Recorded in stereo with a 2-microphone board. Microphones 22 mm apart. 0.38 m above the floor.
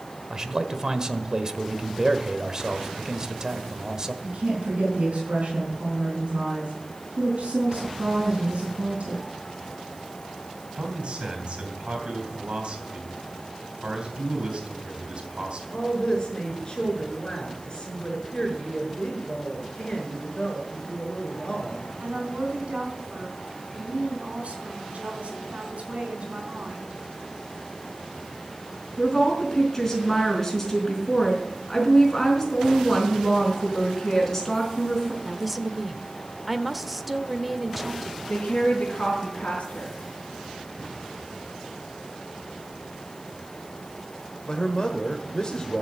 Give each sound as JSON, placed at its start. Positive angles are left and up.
{"t": 0.3, "sound": "a man speaking", "side_deg": -30, "distance_m": 1.2}
{"t": 4.2, "sound": "a woman speaking", "side_deg": -60, "distance_m": 5.0}
{"t": 10.7, "sound": "a man speaking", "side_deg": -55, "distance_m": 3.0}
{"t": 15.7, "sound": "a woman speaking", "side_deg": 35, "distance_m": 4.5}
{"t": 22.0, "sound": "a woman speaking", "side_deg": -75, "distance_m": 3.5}
{"t": 29.0, "sound": "a woman speaking", "side_deg": 20, "distance_m": 4.5}
{"t": 35.2, "sound": "a woman speaking", "side_deg": -5, "distance_m": 0.9}
{"t": 38.3, "sound": "a woman speaking", "side_deg": 70, "distance_m": 4.0}
{"t": 44.5, "sound": "a man speaking", "side_deg": 35, "distance_m": 1.3}